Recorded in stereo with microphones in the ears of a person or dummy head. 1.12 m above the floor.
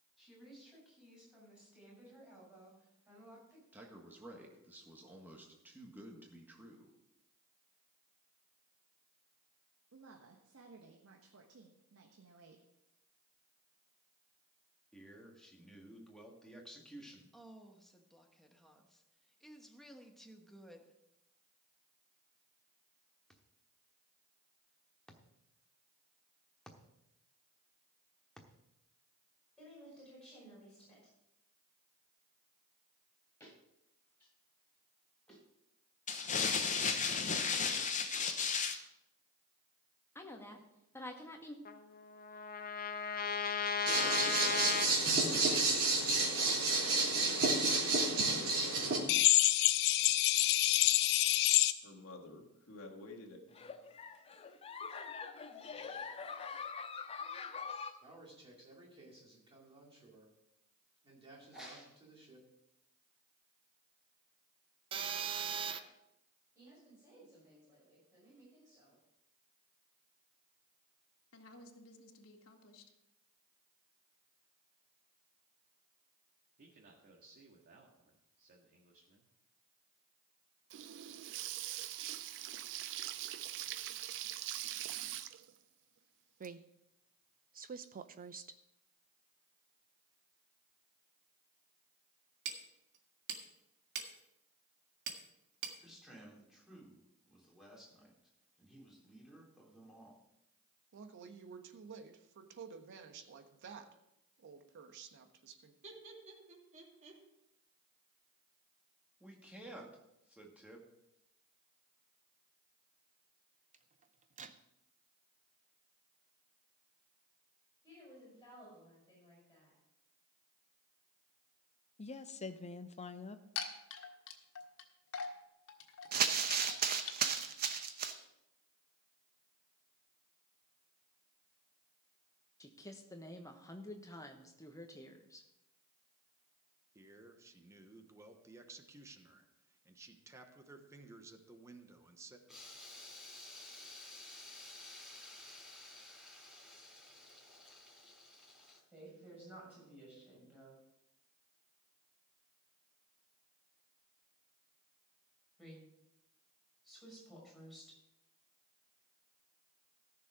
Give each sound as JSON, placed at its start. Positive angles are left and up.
{"t": 0.2, "sound": "a woman speaking", "side_deg": -5, "distance_m": 6.5}
{"t": 3.7, "sound": "a man speaking", "side_deg": -5, "distance_m": 1.6}
{"t": 9.9, "sound": "a woman speaking", "side_deg": -70, "distance_m": 1.3}
{"t": 14.9, "sound": "a man speaking", "side_deg": 0, "distance_m": 1.7}
{"t": 17.3, "sound": "a woman speaking", "side_deg": 5, "distance_m": 1.0}
{"t": 23.3, "sound": "a thud", "side_deg": 0, "distance_m": 1.1}
{"t": 29.6, "sound": "a woman speaking", "side_deg": 0, "distance_m": 5.5}
{"t": 33.4, "sound": "footsteps", "side_deg": 10, "distance_m": 7.0}
{"t": 36.1, "sound": "crumpling", "side_deg": 40, "distance_m": 0.9}
{"t": 40.1, "sound": "a woman speaking", "side_deg": 10, "distance_m": 1.6}
{"t": 41.6, "sound": "a trumpet", "side_deg": 45, "distance_m": 0.7}
{"t": 43.9, "sound": "scissors", "side_deg": -50, "distance_m": 3.0}
{"t": 49.1, "sound": "a drill", "side_deg": 65, "distance_m": 0.6}
{"t": 51.8, "sound": "a man speaking", "side_deg": 80, "distance_m": 1.5}
{"t": 53.5, "sound": "a giggle", "side_deg": 30, "distance_m": 0.9}
{"t": 58.0, "sound": "a man speaking", "side_deg": -30, "distance_m": 2.5}
{"t": 61.4, "sound": "a crack", "side_deg": -5, "distance_m": 5.0}
{"t": 64.9, "sound": "a phone buzzing", "side_deg": -20, "distance_m": 0.8}
{"t": 66.5, "sound": "a woman speaking", "side_deg": -20, "distance_m": 5.5}
{"t": 71.3, "sound": "a woman speaking", "side_deg": 70, "distance_m": 2.0}
{"t": 76.6, "sound": "a man speaking", "side_deg": -50, "distance_m": 1.6}
{"t": 80.7, "sound": "a running tap", "side_deg": -70, "distance_m": 0.6}
{"t": 86.4, "sound": "a woman speaking", "side_deg": -45, "distance_m": 0.6}
{"t": 92.5, "sound": "hammering", "side_deg": -60, "distance_m": 1.7}
{"t": 95.8, "sound": "a man speaking", "side_deg": -5, "distance_m": 3.5}
{"t": 100.9, "sound": "a woman speaking", "side_deg": -65, "distance_m": 1.2}
{"t": 105.8, "sound": "laughter", "side_deg": -35, "distance_m": 2.5}
{"t": 109.2, "sound": "a man speaking", "side_deg": -10, "distance_m": 2.0}
{"t": 113.7, "sound": "a microwave", "side_deg": -35, "distance_m": 0.5}
{"t": 117.8, "sound": "a woman speaking", "side_deg": 15, "distance_m": 5.0}
{"t": 122.0, "sound": "a woman speaking", "side_deg": 35, "distance_m": 0.7}
{"t": 123.5, "sound": "a chime", "side_deg": 70, "distance_m": 1.4}
{"t": 126.1, "sound": "crumpling", "side_deg": -50, "distance_m": 0.8}
{"t": 132.6, "sound": "a man speaking", "side_deg": 15, "distance_m": 1.1}
{"t": 136.9, "sound": "a man speaking", "side_deg": -10, "distance_m": 1.1}
{"t": 142.5, "sound": "boiling", "side_deg": 0, "distance_m": 3.0}
{"t": 148.9, "sound": "a woman speaking", "side_deg": -10, "distance_m": 6.5}
{"t": 155.6, "sound": "a woman speaking", "side_deg": -5, "distance_m": 5.0}